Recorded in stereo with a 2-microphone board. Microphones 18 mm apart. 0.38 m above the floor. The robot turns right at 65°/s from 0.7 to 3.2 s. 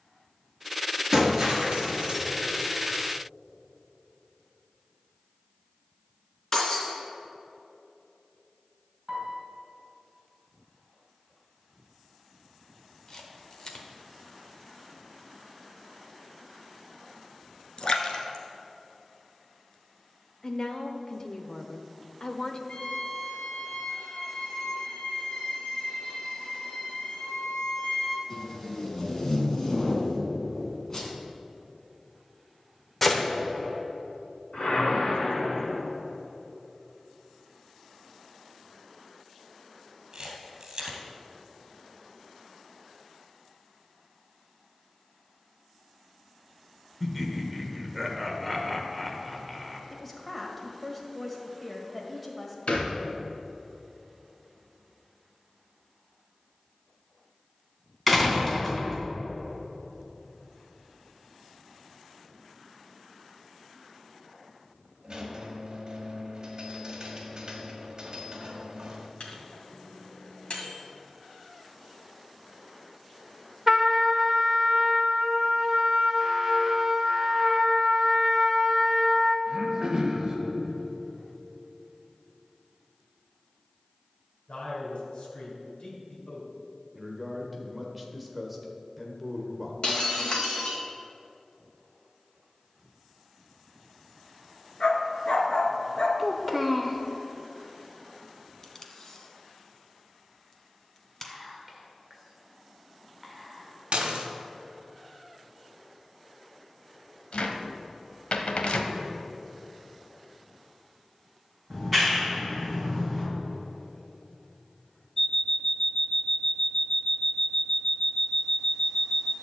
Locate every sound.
1.1 s breaking glass: 155° right, 2.5 m; by 2.2 s 85° right, 2.5 m
6.5 s breaking glass: 30° left (ahead or behind), 3 m
9.1 s a piano: 30° right (ahead or behind), 3 m
13.1 s a camera shutter: 30° left (ahead or behind), 1.3 m
17.8 s a splash: 45° left (ahead or behind), 1.0 m
20.4 s a woman speaking: 25° left (ahead or behind), 0.8 m
22.7 s a violin: 60° left (ahead or behind), 1.9 m
28.3 s tape being pulled: 25° left (ahead or behind), 1.8 m
33.0 s a gunshot: 10° left (ahead or behind), 1.1 m
34.5 s a whoosh: 60° left (ahead or behind), 3 m
40.1 s a camera shutter: 35° right (ahead or behind), 2.5 m
47.0 s laughter: centre (ahead or behind), 1.4 m
49.9 s a woman speaking: centre (ahead or behind), 1.7 m
52.7 s a thud: 75° left (ahead or behind), 2 m
58.1 s a door slam: 5° left (ahead or behind), 2.5 m
65.0 s a squeak: 40° right (ahead or behind), 1.4 m
69.2 s a microwave: 65° left (ahead or behind), 2 m
73.7 s a trumpet: 20° right (ahead or behind), 0.9 m
79.5 s throat clearing: 35° right (ahead or behind), 1.2 m
84.5 s a man speaking: 60° left (ahead or behind), 2.5 m
87.0 s a man speaking: 5° right (ahead or behind), 1.4 m
89.8 s breaking glass: 55° left (ahead or behind), 2 m
94.8 s a dog barking: 50° left (ahead or behind), 1.6 m
96.2 s a child speaking: 5° right (ahead or behind), 0.7 m
98.6 s tape being pulled: 25° left (ahead or behind), 1.0 m
101.2 s whispering: 10° right (ahead or behind), 1.5 m
103.9 s dishes clattering: 65° right (ahead or behind), 1.2 m
107.3 s a cupboard door: 65° left (ahead or behind), 0.9 m
111.7 s a clap: 5° left (ahead or behind), 3.5 m
115.2 s an alarm clock: 35° left (ahead or behind), 0.6 m